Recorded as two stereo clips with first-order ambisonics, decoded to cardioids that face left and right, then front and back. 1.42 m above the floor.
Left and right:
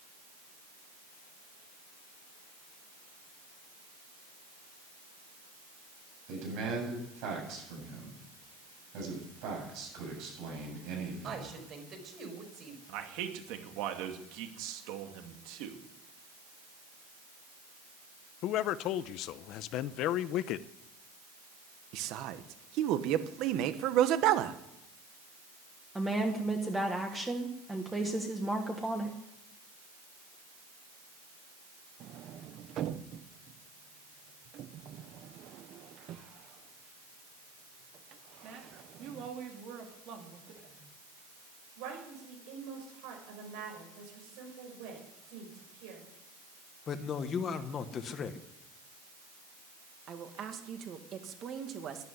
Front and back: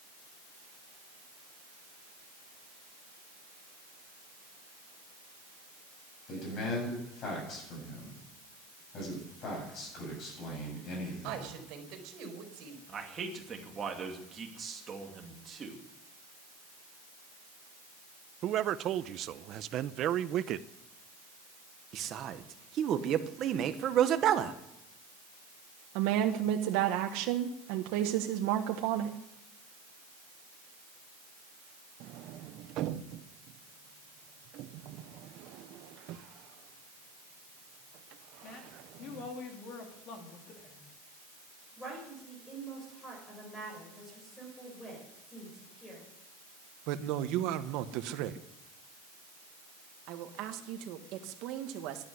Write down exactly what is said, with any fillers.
They demanded facts from him, as if facts could explain anything. I should think that you would see. I hate to think of why those geeks stole him too. Whoever told you so has been very wicked. Besides, he will be a playmate for Rosabella. A man commits a bad action and places his mark upon it. But no, you are not afraid. I will ask you to explain to us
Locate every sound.
6.3 s a man speaking: 55° right, 8.5 m
11.2 s a woman speaking: 145° right, 5 m
12.9 s a man speaking: 110° right, 2.5 m
18.4 s a man speaking: 130° left, 0.6 m
21.9 s a man speaking: 125° right, 1.1 m
25.9 s a woman speaking: 175° right, 1.3 m
32.0 s a sliding door: 140° right, 0.6 m
38.4 s a woman speaking: 45° right, 3.5 m
41.8 s a woman speaking: 80° right, 6.5 m
46.9 s a man speaking: 150° left, 1.1 m
50.1 s a woman speaking: 145° right, 1.7 m